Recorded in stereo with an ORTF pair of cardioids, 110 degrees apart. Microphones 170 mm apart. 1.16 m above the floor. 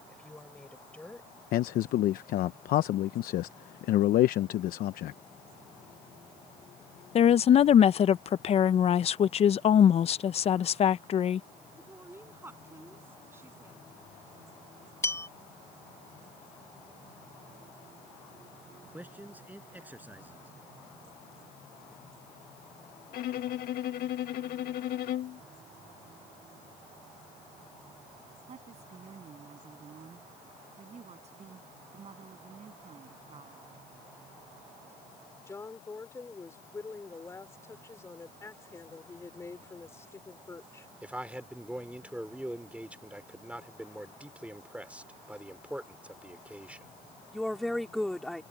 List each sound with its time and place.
0.1 s a woman speaking: 5° left
1.5 s a man speaking: 70° left
7.2 s a woman speaking: 40° left
11.8 s a woman speaking: 15° right
15.0 s a bell: 15° left
18.9 s a man speaking: 10° right
23.1 s a violin: 70° left
28.5 s a woman speaking: 45° right
35.5 s a woman speaking: 15° left
41.0 s a man speaking: 10° right
47.3 s a woman speaking: straight ahead